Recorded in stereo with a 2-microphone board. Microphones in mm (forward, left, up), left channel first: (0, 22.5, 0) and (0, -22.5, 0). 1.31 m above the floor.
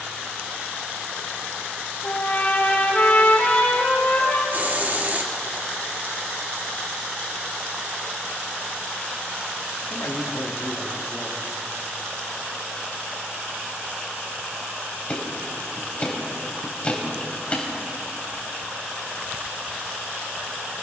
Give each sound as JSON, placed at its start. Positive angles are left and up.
{"t": 2.0, "sound": "a trumpet", "side_deg": 40, "distance_m": 4.0}
{"t": 4.5, "sound": "a hiss", "side_deg": -40, "distance_m": 1.6}
{"t": 9.9, "sound": "a man speaking", "side_deg": 80, "distance_m": 2.5}
{"t": 15.1, "sound": "ticking", "side_deg": 30, "distance_m": 3.5}